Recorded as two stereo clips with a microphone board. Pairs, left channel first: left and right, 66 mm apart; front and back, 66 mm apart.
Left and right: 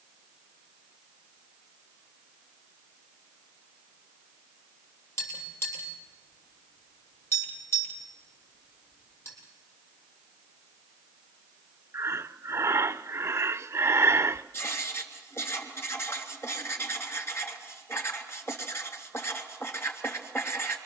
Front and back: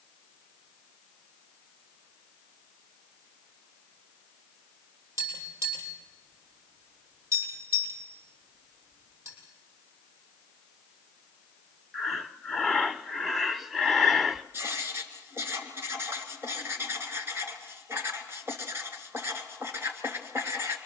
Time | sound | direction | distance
5.2 | tapping | 140° left | 8 m
11.9 | breathing | 95° right | 0.7 m
14.5 | writing | 135° left | 3 m